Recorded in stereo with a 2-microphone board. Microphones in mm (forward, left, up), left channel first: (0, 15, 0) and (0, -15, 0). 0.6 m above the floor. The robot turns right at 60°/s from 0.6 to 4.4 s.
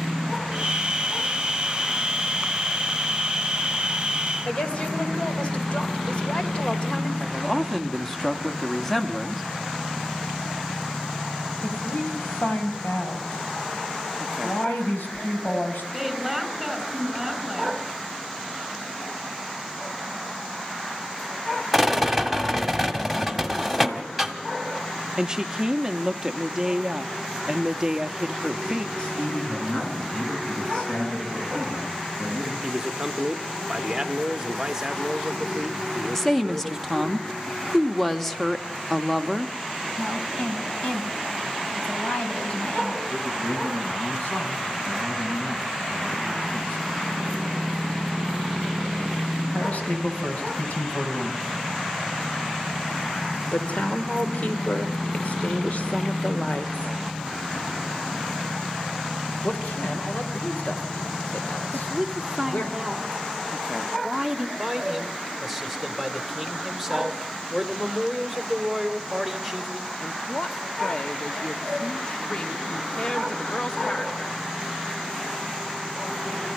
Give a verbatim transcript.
I guess you're the one who must have dropped this ragdoll down in front of I've often been struck with the resemblance. If we find out okay. why these people are... They laughed up from last night. And she came and looked at Medea, and Medea hid her face. He was accompanied by the admirals and vice admirals of the fleet. Say, Mister Tom, who was her a lover? No, him, him. It's a lie that Paris, April first, eighteen forty-one. The town hall keeper extinguished some of the lights. What can all of these stuff? If we could find We're, out okay. why the by him, assisted by the king himself, were the memorials of the royal party chiefly. And what, pray, was your huge ring compared to the girl's character?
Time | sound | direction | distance
4.5 | a woman speaking | 35° left (ahead or behind) | 2.5 m
7.2 | a man speaking | 10° left (ahead or behind) | 1.3 m
11.6 | a woman speaking | 75° left (ahead or behind) | 4 m
15.9 | a woman speaking | 5° left (ahead or behind) | 5 m
21.7 | a rattle | 5° right (ahead or behind) | 1.7 m
25.2 | a woman speaking | 20° right (ahead or behind) | 0.7 m
29.0 | a man speaking | 40° left (ahead or behind) | 8 m
32.6 | a man speaking | 20° right (ahead or behind) | 1.1 m
36.1 | a woman speaking | 5° left (ahead or behind) | 1.1 m
40.0 | a woman speaking | 50° left (ahead or behind) | 4 m
43.1 | a man speaking | 55° left (ahead or behind) | 4.5 m
49.5 | a man speaking | 55° left (ahead or behind) | 3.5 m
53.5 | a woman speaking | 55° left (ahead or behind) | 1.9 m
59.4 | a man speaking | 60° left (ahead or behind) | 3 m
61.7 | a woman speaking | centre (ahead or behind) | 1.5 m
64.6 | a man speaking | 5° right (ahead or behind) | 1.8 m
70.0 | a woman speaking | 30° left (ahead or behind) | 1.3 m